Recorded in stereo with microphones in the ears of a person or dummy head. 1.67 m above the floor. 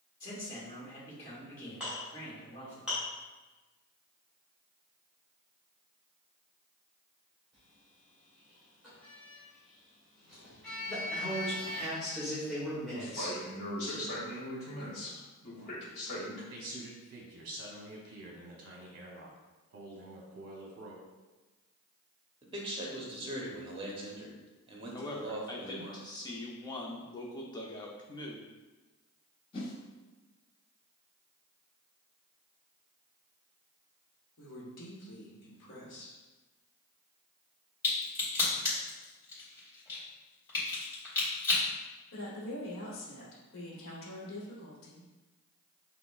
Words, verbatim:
Since then, Rome had become began grand and wealthy. The hours passed as if they were minutes. Fighting nerves excitement would commence. The quick, exciting. A suited figure suddenly appeared in the tiny airlock, holding a coil of rope. The big shed was deserted when the lads entered, and went to the However, loft I where they didn't were. see one local dugout canoe. We were deeply impressed. But at the very outset, we encounter a difficulty.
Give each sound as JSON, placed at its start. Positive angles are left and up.
{"t": 0.2, "sound": "a man speaking", "side_deg": 20, "distance_m": 1.5}
{"t": 1.8, "sound": "a clink", "side_deg": 0, "distance_m": 1.6}
{"t": 7.5, "sound": "a sliding door", "side_deg": 10, "distance_m": 1.9}
{"t": 10.9, "sound": "a man speaking", "side_deg": 5, "distance_m": 1.0}
{"t": 12.9, "sound": "a man speaking", "side_deg": 40, "distance_m": 1.0}
{"t": 16.5, "sound": "a man speaking", "side_deg": -55, "distance_m": 0.7}
{"t": 22.4, "sound": "a man speaking", "side_deg": -25, "distance_m": 0.7}
{"t": 24.9, "sound": "a man speaking", "side_deg": 25, "distance_m": 0.5}
{"t": 29.5, "sound": "a whoosh", "side_deg": 30, "distance_m": 0.7}
{"t": 34.4, "sound": "a woman speaking", "side_deg": 50, "distance_m": 1.0}
{"t": 37.8, "sound": "a crack", "side_deg": 15, "distance_m": 1.6}
{"t": 42.1, "sound": "a woman speaking", "side_deg": 70, "distance_m": 0.9}